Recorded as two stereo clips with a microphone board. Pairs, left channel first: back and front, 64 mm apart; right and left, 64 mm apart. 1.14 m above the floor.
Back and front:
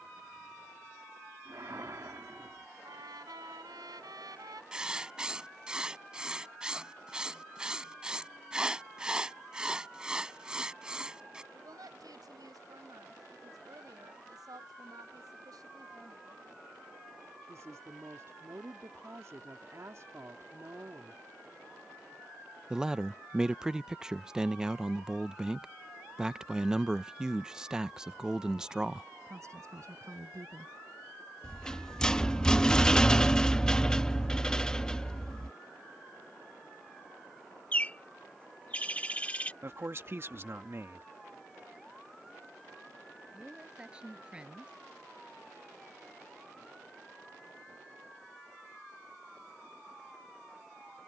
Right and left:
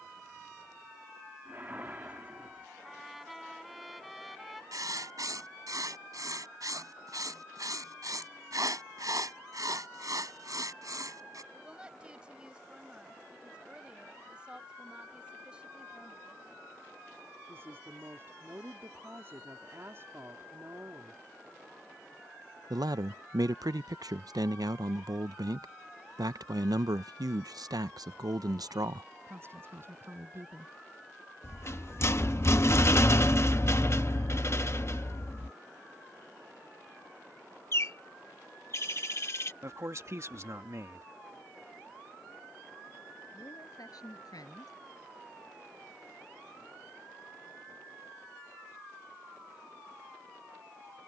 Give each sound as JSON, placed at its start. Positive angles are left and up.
{"t": 1.4, "sound": "a whoosh", "azimuth_deg": 30}
{"t": 2.8, "sound": "a trumpet", "azimuth_deg": 0}
{"t": 4.7, "sound": "writing", "azimuth_deg": 75}
{"t": 11.5, "sound": "a woman speaking", "azimuth_deg": 15}
{"t": 17.5, "sound": "a woman speaking", "azimuth_deg": 40}
{"t": 22.7, "sound": "a man speaking", "azimuth_deg": 80}
{"t": 29.3, "sound": "a woman speaking", "azimuth_deg": 40}
{"t": 31.4, "sound": "a rattle", "azimuth_deg": -105}
{"t": 37.7, "sound": "a bird", "azimuth_deg": -115}
{"t": 39.6, "sound": "a man speaking", "azimuth_deg": 50}
{"t": 43.3, "sound": "a woman speaking", "azimuth_deg": -75}